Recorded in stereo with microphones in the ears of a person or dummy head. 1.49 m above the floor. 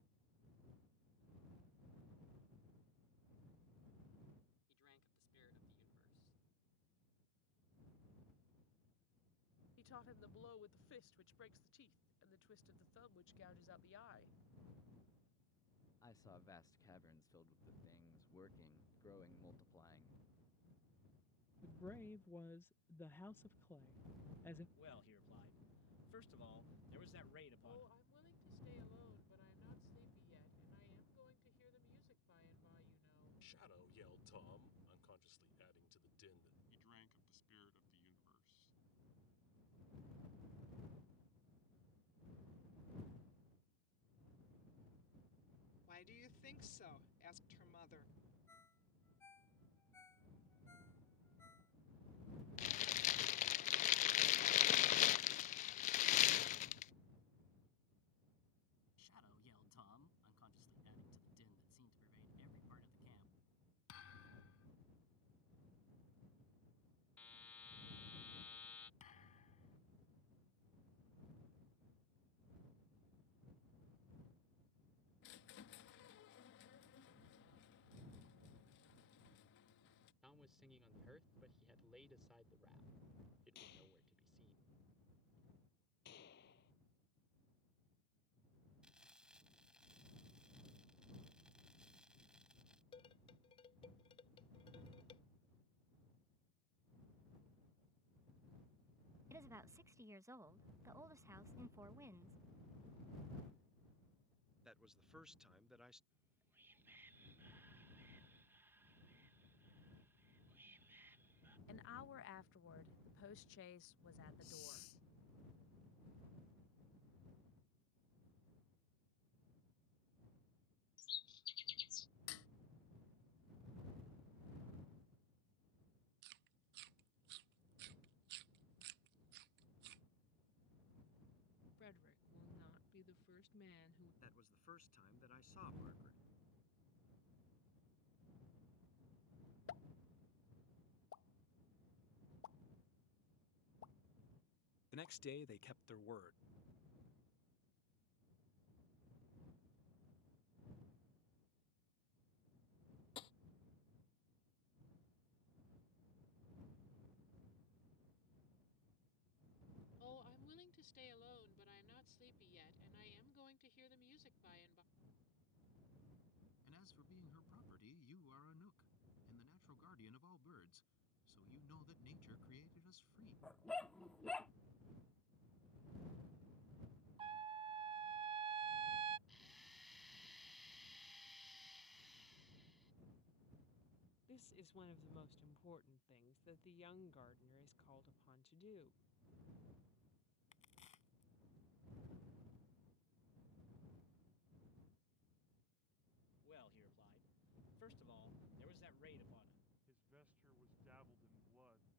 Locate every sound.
4.7 s a man speaking: 85° left
9.8 s a woman speaking: 60° left (ahead or behind)
16.0 s a man speaking: 15° left (ahead or behind)
21.6 s a woman speaking: 10° left (ahead or behind)
24.8 s a man speaking: 65° left (ahead or behind)
27.6 s a woman speaking: 55° left (ahead or behind)
33.4 s a man speaking: 70° left (ahead or behind)
36.7 s a man speaking: 75° left (ahead or behind)
45.9 s a woman speaking: 45° left (ahead or behind)
48.5 s a ringtone: 10° left (ahead or behind)
52.6 s crumpling: 40° left (ahead or behind)
59.0 s a man speaking: 75° left (ahead or behind)
63.9 s a thud: 75° left (ahead or behind)
67.2 s a buzzer: 5° left (ahead or behind)
69.0 s a thud: 35° left (ahead or behind)
75.2 s a squeak: 55° left (ahead or behind)
80.2 s a man speaking: 5° right (ahead or behind)
83.5 s a gunshot: 55° left (ahead or behind)
88.8 s frying: 5° right (ahead or behind)
92.9 s dishes clattering: 30° left (ahead or behind)
99.3 s a woman speaking: 15° right (ahead or behind)
104.7 s a man speaking: 5° right (ahead or behind)
106.1 s whispering: 15° right (ahead or behind)
111.7 s a woman speaking: 60° left (ahead or behind)
114.4 s a hiss: 80° left
121.0 s a bird: 20° left (ahead or behind)
122.3 s dishes clattering: 70° left (ahead or behind)
126.2 s chewing: 55° right (ahead or behind)
131.8 s a woman speaking: 55° left (ahead or behind)
134.2 s a man speaking: 40° left (ahead or behind)
139.7 s a pop: 75° left (ahead or behind)
144.9 s a man speaking: 50° left (ahead or behind)
153.2 s tapping: 25° left (ahead or behind)
160.0 s a woman speaking: 45° left (ahead or behind)
166.6 s a man speaking: 85° left
173.4 s a dog barking: centre (ahead or behind)
177.2 s a trumpet: 30° right (ahead or behind)
179.3 s a drill: centre (ahead or behind)
184.3 s a woman speaking: 30° left (ahead or behind)
190.5 s a crack: 30° left (ahead or behind)
196.4 s a man speaking: 60° left (ahead or behind)
199.9 s a man speaking: 10° right (ahead or behind)